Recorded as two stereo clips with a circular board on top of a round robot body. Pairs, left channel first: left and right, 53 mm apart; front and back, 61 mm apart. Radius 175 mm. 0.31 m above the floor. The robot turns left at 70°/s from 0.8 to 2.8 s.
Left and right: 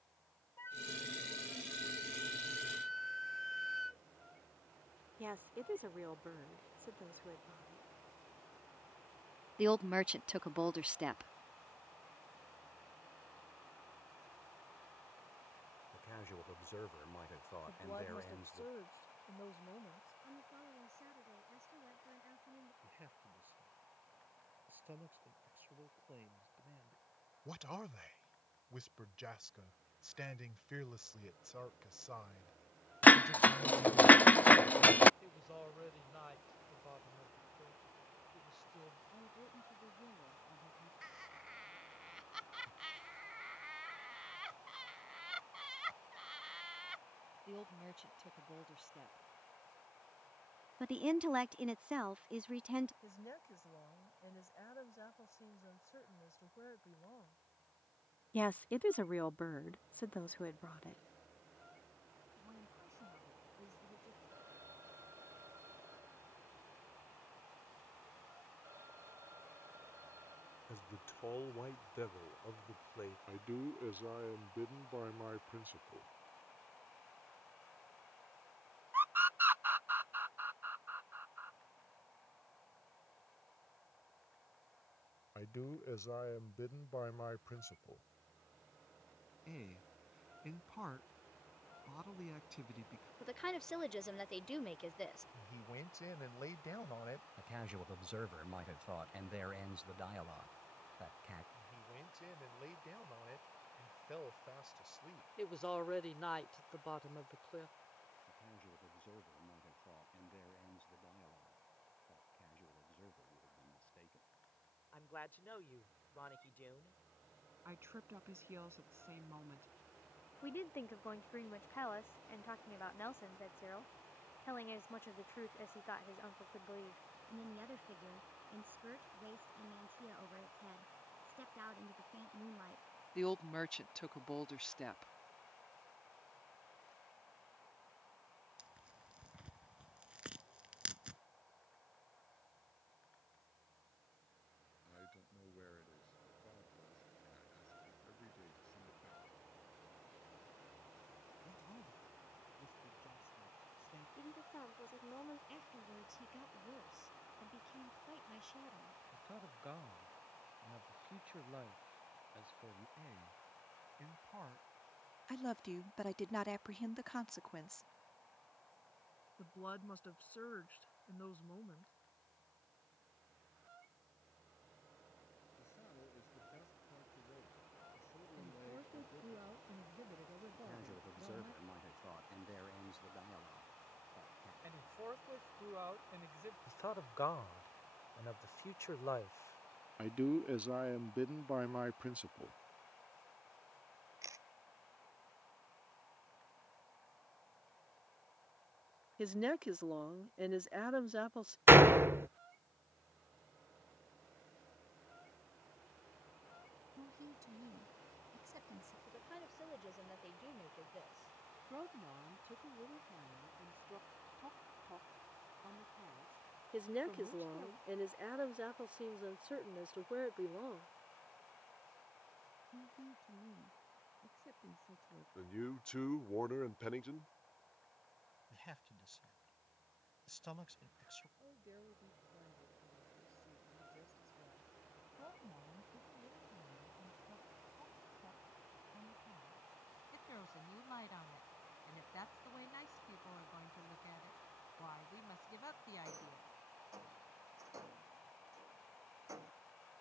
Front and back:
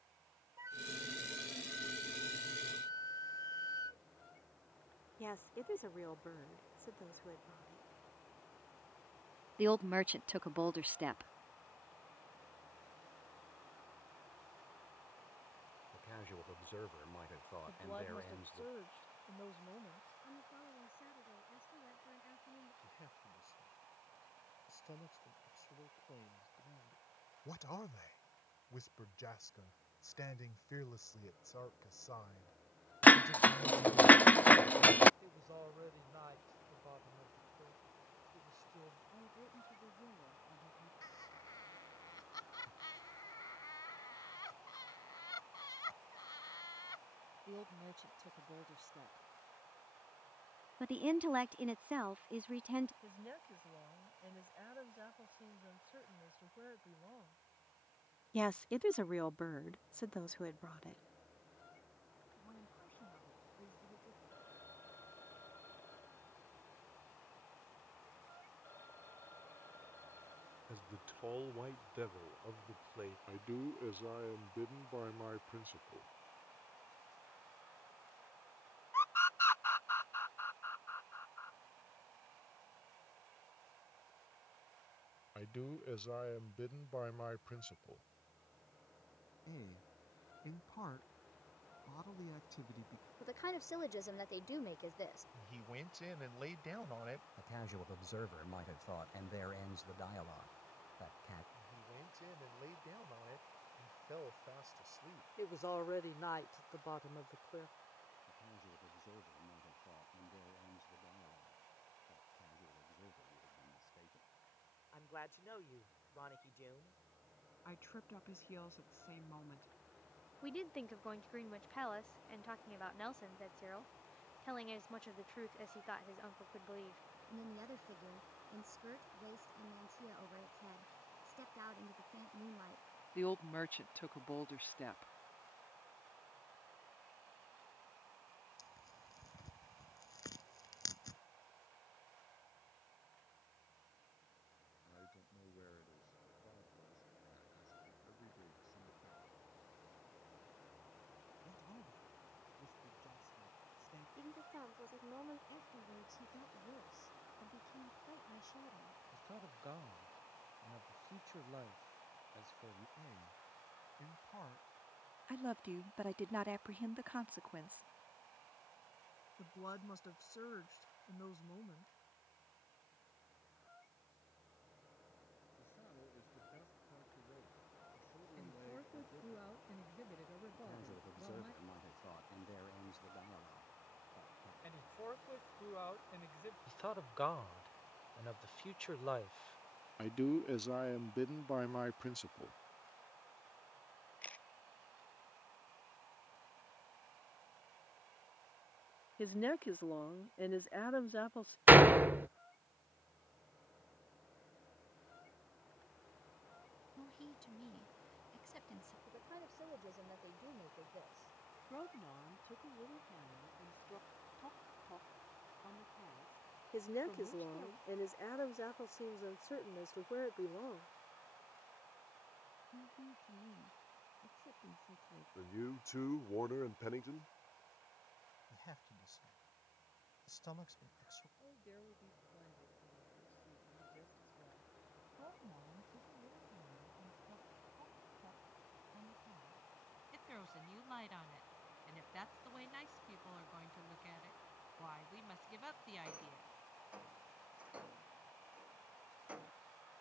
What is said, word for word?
Yes, it is a real bird, said those who had bought it. The old merchant took a bolder step. The casual observer might have thought, the and there must ends have surged the... in those moments. On the following Saturday, Esther went for an afternoon. We have to decide. The stomach's inexorable claims demand it. What are they? Whispered Jaska, standing fearlessly at Sarka's side. It was already night at the bottom of the cliff. It was still. I have written to the ruler on her con- The old merchant took a bolder step. But the intellect in itself is retent. His neck is long, and his Adam's apple seems uncertain as to where it belongs. Yes, it is a real bird, said those who had brought it. But my impression of it is that it's a... As the tall white devil of the plate, I do as I am bidden by my principal. I do as I am bidden by my principal. A. In part, bodily activity becomes... Well, the kind of syllogism that they do make is this. He went in and laid down on it. A casual observer might have thought, and there ends the dialogue. That cat... He went in and laid down on it and fell fast asleep. It was already night at the bottom of the cliff. A casual observer might have thought, and there ends the dialogue. That casual observer would have been mistaken. I'm glad to know you, Ronicky June. I tripped up his heels at the same moment. We did think of going to Greenwich Palace and talking about Nelson, said Cyril, telling as much of the truth as he thought his uncle could believe. And then the other figure, in skirt, waist, and mantilla over its head, stepped out into the faint moonlight. The old merchant took a bolder step. I don't know where it is, but God does, and I ask him every day to send it back to me. What are they? Whispered Jaska. Stand- in the thump was a moment afterwards he got worse and became quite my shadow. He thought of God and of the future life as for A. In part, I loved you, but I did not apprehend the consequence. The blood must have surged in those moments. The saddle is the best part to roast. The shoulder and, and leg forthwith drew out and exhibited a revolver. The casual observer my... might have thought, and there ends the dialogue. That cat... And he forthwith drew out and exhibited... He thought of God and of the future life. I do as I am bidden by my principal. His neck is long, and his Adam's apples... Nor he to me, except in some... But the kind of syllogism that they do make is this. Grognon took a little hammer and struck tock, tock on the cask. His neck is long, and his Adam's apple seems uncertain as to where it belongs. Nor he to me, except in such work. Then you too, Warner and Pennington? We have to decide. The stomach's inexorable. Oh, there will be plenty of things that suit you just as well. Grognon took a little hammer and struck tock, tock on the cask. It throws a new light on it. And if that's the way nice people are going to look at it, why, we must give up the idea.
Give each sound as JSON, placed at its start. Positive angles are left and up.
{"t": 0.6, "sound": "a flute", "azimuth_deg": 140}
{"t": 5.2, "sound": "a woman speaking", "azimuth_deg": -45}
{"t": 9.6, "sound": "a woman speaking", "azimuth_deg": -140}
{"t": 15.9, "sound": "a man speaking", "azimuth_deg": 55}
{"t": 17.7, "sound": "a woman speaking", "azimuth_deg": 65}
{"t": 20.2, "sound": "a woman speaking", "azimuth_deg": -55}
{"t": 22.8, "sound": "a man speaking", "azimuth_deg": -35}
{"t": 27.4, "sound": "a man speaking", "azimuth_deg": -10}
{"t": 33.0, "sound": "dishes clattering", "azimuth_deg": 50}
{"t": 35.2, "sound": "a man speaking", "azimuth_deg": -175}
{"t": 39.1, "sound": "a woman speaking", "azimuth_deg": 50}
{"t": 41.0, "sound": "laughter", "azimuth_deg": -10}
{"t": 47.5, "sound": "a woman speaking", "azimuth_deg": -170}
{"t": 50.8, "sound": "a woman speaking", "azimuth_deg": -140}
{"t": 53.0, "sound": "a woman speaking", "azimuth_deg": 115}
{"t": 58.3, "sound": "a woman speaking", "azimuth_deg": 55}
{"t": 62.4, "sound": "a woman speaking", "azimuth_deg": -65}
{"t": 64.3, "sound": "a phone ringing", "azimuth_deg": -55}
{"t": 70.7, "sound": "a man speaking", "azimuth_deg": 125}
{"t": 73.3, "sound": "a man speaking", "azimuth_deg": -130}
{"t": 78.9, "sound": "a scream", "azimuth_deg": -45}
{"t": 85.3, "sound": "a man speaking", "azimuth_deg": 75}
{"t": 89.5, "sound": "a man speaking", "azimuth_deg": -5}
{"t": 93.2, "sound": "a woman speaking", "azimuth_deg": 10}
{"t": 95.3, "sound": "a man speaking", "azimuth_deg": 95}
{"t": 97.4, "sound": "a man speaking", "azimuth_deg": -20}
{"t": 101.5, "sound": "a man speaking", "azimuth_deg": -170}
{"t": 105.4, "sound": "a man speaking", "azimuth_deg": 15}
{"t": 108.3, "sound": "a man speaking", "azimuth_deg": 25}
{"t": 114.9, "sound": "a man speaking", "azimuth_deg": 40}
{"t": 117.7, "sound": "a woman speaking", "azimuth_deg": -50}
{"t": 120.4, "sound": "a woman speaking", "azimuth_deg": 75}
{"t": 127.3, "sound": "a woman speaking", "azimuth_deg": -145}
{"t": 133.2, "sound": "a woman speaking", "azimuth_deg": 25}
{"t": 138.6, "sound": "tearing paper", "azimuth_deg": -20}
{"t": 144.8, "sound": "a man speaking", "azimuth_deg": 15}
{"t": 151.4, "sound": "a man speaking", "azimuth_deg": 45}
{"t": 154.2, "sound": "a woman speaking", "azimuth_deg": 130}
{"t": 155.5, "sound": "a woman speaking", "azimuth_deg": -10}
{"t": 159.1, "sound": "a man speaking", "azimuth_deg": -155}
{"t": 163.0, "sound": "a man speaking", "azimuth_deg": -35}
{"t": 165.3, "sound": "a woman speaking", "azimuth_deg": 165}
{"t": 169.4, "sound": "a woman speaking", "azimuth_deg": 30}
{"t": 175.6, "sound": "a man speaking", "azimuth_deg": 50}
{"t": 178.4, "sound": "a man speaking", "azimuth_deg": -85}
{"t": 180.5, "sound": "a man speaking", "azimuth_deg": -10}
{"t": 184.6, "sound": "a man speaking", "azimuth_deg": -55}
{"t": 186.7, "sound": "a man speaking", "azimuth_deg": 75}
{"t": 190.0, "sound": "a man speaking", "azimuth_deg": -80}
{"t": 194.2, "sound": "a camera shutter", "azimuth_deg": -70}
{"t": 199.2, "sound": "a woman speaking", "azimuth_deg": -35}
{"t": 201.7, "sound": "a door slam", "azimuth_deg": -125}
{"t": 207.0, "sound": "a woman speaking", "azimuth_deg": -80}
{"t": 209.1, "sound": "a woman speaking", "azimuth_deg": -175}
{"t": 211.7, "sound": "a woman speaking", "azimuth_deg": -50}
{"t": 216.7, "sound": "a woman speaking", "azimuth_deg": -25}
{"t": 222.7, "sound": "a woman speaking", "azimuth_deg": 5}
{"t": 225.3, "sound": "a man speaking", "azimuth_deg": 20}
{"t": 228.5, "sound": "a man speaking", "azimuth_deg": 5}
{"t": 231.4, "sound": "a woman speaking", "azimuth_deg": -65}
{"t": 235.2, "sound": "a woman speaking", "azimuth_deg": -165}
{"t": 240.1, "sound": "a woman speaking", "azimuth_deg": 95}
{"t": 246.1, "sound": "a rattle", "azimuth_deg": -110}